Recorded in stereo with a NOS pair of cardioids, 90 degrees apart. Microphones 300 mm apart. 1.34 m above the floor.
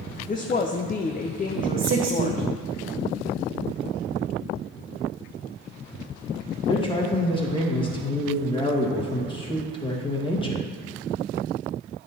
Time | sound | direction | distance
0.3 | a woman speaking | 30° left | 0.5 m
1.8 | a woman speaking | 40° right | 1.1 m
6.7 | a man speaking | 15° left | 1.6 m